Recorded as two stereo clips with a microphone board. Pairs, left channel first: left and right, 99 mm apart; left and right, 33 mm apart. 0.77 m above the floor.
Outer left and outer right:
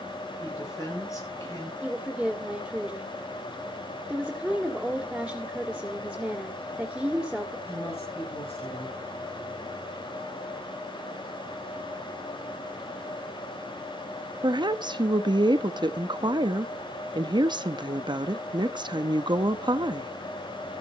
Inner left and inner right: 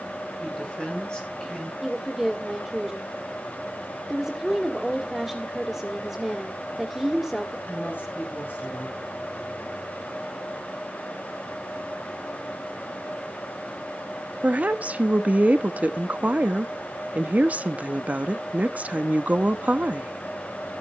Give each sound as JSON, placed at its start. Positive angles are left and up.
{"t": 0.4, "sound": "a woman speaking", "side_deg": 30, "distance_m": 7.5}
{"t": 1.8, "sound": "a woman speaking", "side_deg": -5, "distance_m": 2.0}
{"t": 7.7, "sound": "a woman speaking", "side_deg": 80, "distance_m": 6.0}
{"t": 14.4, "sound": "a woman speaking", "side_deg": -50, "distance_m": 1.0}